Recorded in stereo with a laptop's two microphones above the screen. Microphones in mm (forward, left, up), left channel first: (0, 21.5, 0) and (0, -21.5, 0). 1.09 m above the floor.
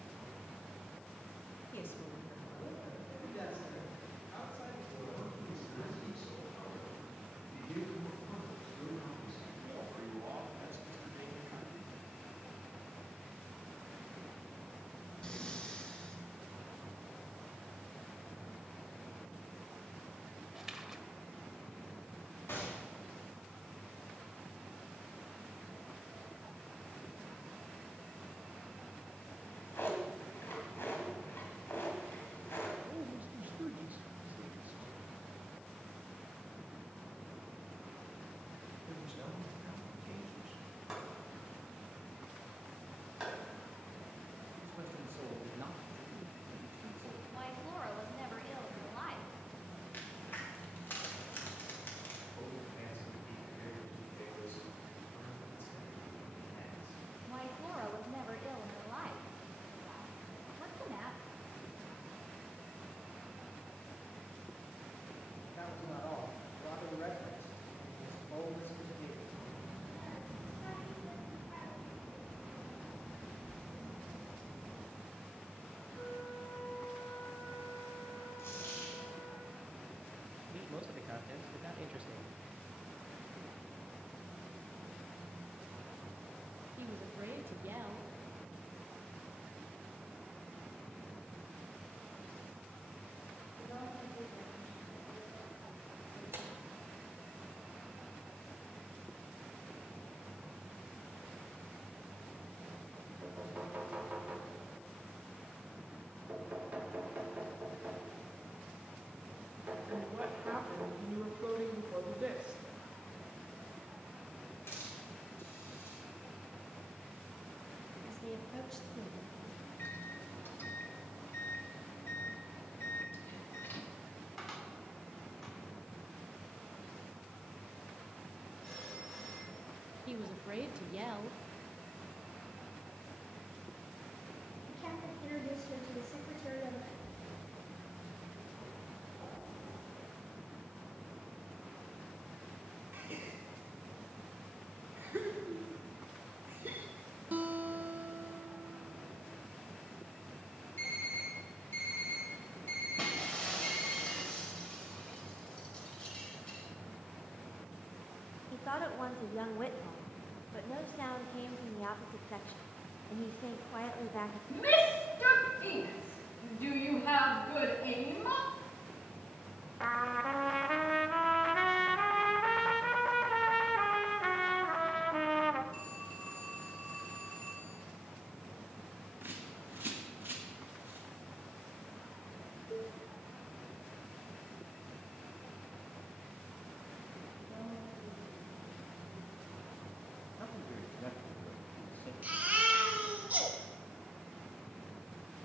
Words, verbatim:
Why, Flora was never ill in her life. Total capacity to feed the bigger two tails confirmed its synergy with the cats. Why, Flora was never ill in her life, he said aloud. What's the matter? That was not all. Robin Redbreast became as bold as could be. Yes, so he says he had a dream that you were born. To me, most of the contents did not interest him. He was afraid to yell. The well-attended definition of full context was this. And what happened when you were floating before the disk? As they approached the river, he He was afraid to yell. The captain introduced her to the secretary of the... He thought at once of young Whitcomb, but no sound came from the opposite section, and he sank quietly back. Mister Penis, do you have good aim? The well-attended definition of full context. Nothing very dreadful, really, to a sick...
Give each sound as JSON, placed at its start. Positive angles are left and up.
{"t": 1.7, "sound": "a woman speaking", "side_deg": 55, "distance_m": 1.5}
{"t": 3.2, "sound": "a woman speaking", "side_deg": 45, "distance_m": 2.5}
{"t": 5.0, "sound": "a man speaking", "side_deg": 35, "distance_m": 3.5}
{"t": 9.6, "sound": "a man speaking", "side_deg": -75, "distance_m": 2.0}
{"t": 15.2, "sound": "breathing", "side_deg": 25, "distance_m": 1.2}
{"t": 20.6, "sound": "a splash", "side_deg": -10, "distance_m": 0.9}
{"t": 22.5, "sound": "a gunshot", "side_deg": 65, "distance_m": 2.5}
{"t": 29.3, "sound": "a drawer", "side_deg": 65, "distance_m": 1.9}
{"t": 32.9, "sound": "a man speaking", "side_deg": -40, "distance_m": 0.7}
{"t": 38.9, "sound": "a man speaking", "side_deg": -15, "distance_m": 4.0}
{"t": 40.9, "sound": "chopping", "side_deg": -15, "distance_m": 5.0}
{"t": 44.6, "sound": "a man speaking", "side_deg": -60, "distance_m": 1.2}
{"t": 47.3, "sound": "a woman speaking", "side_deg": 10, "distance_m": 1.0}
{"t": 49.9, "sound": "a crack", "side_deg": 50, "distance_m": 1.7}
{"t": 52.4, "sound": "a man speaking", "side_deg": 55, "distance_m": 5.5}
{"t": 57.3, "sound": "a woman speaking", "side_deg": -15, "distance_m": 0.6}
{"t": 65.5, "sound": "a man speaking", "side_deg": 65, "distance_m": 1.7}
{"t": 69.3, "sound": "a child speaking", "side_deg": 15, "distance_m": 4.0}
{"t": 76.0, "sound": "a flute", "side_deg": 60, "distance_m": 1.6}
{"t": 78.4, "sound": "a dropped coin", "side_deg": 80, "distance_m": 4.0}
{"t": 80.5, "sound": "a man speaking", "side_deg": -30, "distance_m": 0.6}
{"t": 86.8, "sound": "a woman speaking", "side_deg": -60, "distance_m": 1.0}
{"t": 93.6, "sound": "a woman speaking", "side_deg": 65, "distance_m": 4.0}
{"t": 96.3, "sound": "tearing paper", "side_deg": -75, "distance_m": 1.7}
{"t": 103.2, "sound": "knocking", "side_deg": -35, "distance_m": 2.5}
{"t": 109.9, "sound": "a woman speaking", "side_deg": -25, "distance_m": 1.2}
{"t": 114.7, "sound": "a hiss", "side_deg": 80, "distance_m": 3.5}
{"t": 118.0, "sound": "a woman speaking", "side_deg": 10, "distance_m": 1.5}
{"t": 119.6, "sound": "a microwave", "side_deg": 60, "distance_m": 1.0}
{"t": 124.4, "sound": "a cupboard door", "side_deg": 5, "distance_m": 3.0}
{"t": 128.6, "sound": "a phone ringing", "side_deg": 10, "distance_m": 4.0}
{"t": 130.1, "sound": "a woman speaking", "side_deg": -25, "distance_m": 0.6}
{"t": 134.7, "sound": "a woman speaking", "side_deg": 10, "distance_m": 1.5}
{"t": 137.0, "sound": "a splash", "side_deg": -30, "distance_m": 4.0}
{"t": 142.9, "sound": "a gasp", "side_deg": -55, "distance_m": 1.4}
{"t": 147.3, "sound": "a guitar", "side_deg": -40, "distance_m": 0.6}
{"t": 150.8, "sound": "an alarm", "side_deg": 65, "distance_m": 3.5}
{"t": 153.0, "sound": "breaking glass", "side_deg": 25, "distance_m": 1.5}
{"t": 158.5, "sound": "a woman speaking", "side_deg": 40, "distance_m": 0.9}
{"t": 164.5, "sound": "a shout", "side_deg": 55, "distance_m": 1.5}
{"t": 169.8, "sound": "a trumpet", "side_deg": 5, "distance_m": 0.6}
{"t": 175.7, "sound": "a phone ringing", "side_deg": 30, "distance_m": 2.0}
{"t": 179.2, "sound": "a bird", "side_deg": -55, "distance_m": 1.7}
{"t": 182.7, "sound": "a cowbell", "side_deg": 55, "distance_m": 1.0}
{"t": 187.4, "sound": "a woman speaking", "side_deg": -45, "distance_m": 1.8}
{"t": 190.4, "sound": "a man speaking", "side_deg": 45, "distance_m": 1.6}
{"t": 192.2, "sound": "a baby crying", "side_deg": -40, "distance_m": 1.2}